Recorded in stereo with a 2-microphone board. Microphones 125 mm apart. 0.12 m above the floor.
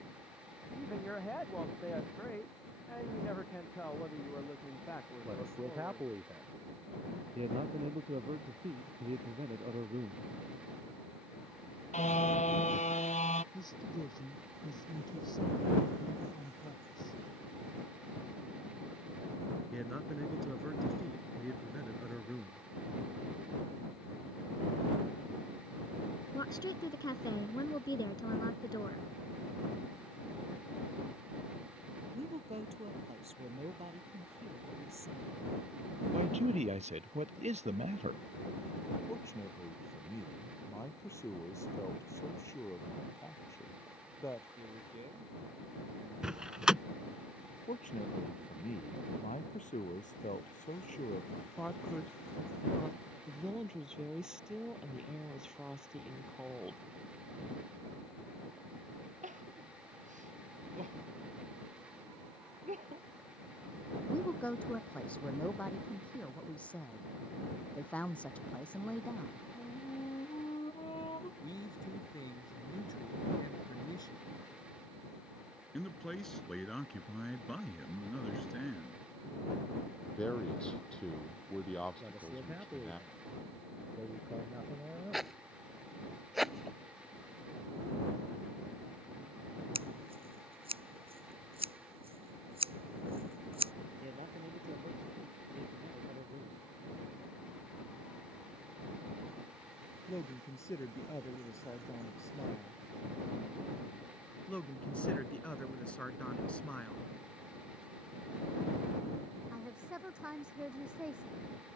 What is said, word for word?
Even your head won't stay up straight, and you never can tell whether you are looking backwards Let or us live forward. happily, then. He had not been able to avert defeat till he had prevented utter ruin. This division is into some form complex. He had not been able to avert defeat till he had prevented utter ruin. Walk straight through the cafe. One will be there to unlock the door. We will go to a place where nobody can hear what we say. Why, Judy, I said, what is the matter? Fortunately for me, my pursuers felt so sure of my capture that... Here again? Fortunately for me, my pursuers felt so sure of my... Bob could... Bob, the village was very still and the air was frosty and cold. We will go to a place where nobody can hear what we say. They found such a place and lay down. These two things mutually and permission. In the place laid occupied by him another stand. Various, too, were the obstacles which happily. the They recall nothing or else. He had not been able to avert defeat. He had prevented utter ruin. Logan considered the other with a sardonic smile. Logan considered the other with a sardonic smile. I have several times heard you say so.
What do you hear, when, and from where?
0.7 s a man speaking: 5° left (ahead or behind); by 6.1 s 15° left (ahead or behind)
5.2 s a man speaking: 20° right (ahead or behind)
7.3 s a man speaking: 55° right (ahead or behind)
11.9 s a car horn: 70° left (ahead or behind)
13.5 s a man speaking: 30° left (ahead or behind)
19.7 s a man speaking: centre (ahead or behind)
26.3 s a woman speaking: 35° left (ahead or behind)
32.1 s a woman speaking: 60° right (ahead or behind)
36.1 s a man speaking: 60° right (ahead or behind)
39.1 s a man speaking: 20° left (ahead or behind)
44.6 s a man speaking: 65° right (ahead or behind)
46.2 s a door slam: 5° right (ahead or behind)
47.7 s a man speaking: 80° left
51.6 s a woman speaking: 10° left (ahead or behind)
53.3 s a woman speaking: 5° right (ahead or behind)
59.2 s crying: 80° right
64.1 s a woman speaking: 10° left (ahead or behind)
69.5 s a flute: 50° left (ahead or behind)
71.4 s a man speaking: 30° left (ahead or behind)
75.7 s a man speaking: 5° left (ahead or behind)
80.1 s a man speaking: 5° left (ahead or behind)
82.0 s a man speaking: 15° right (ahead or behind)
85.1 s a zipper: centre (ahead or behind)
89.8 s scissors: 45° right (ahead or behind)
94.0 s a man speaking: 80° right
100.1 s a man speaking: 25° left (ahead or behind)
104.5 s a man speaking: 10° left (ahead or behind)
109.5 s a woman speaking: 10° right (ahead or behind)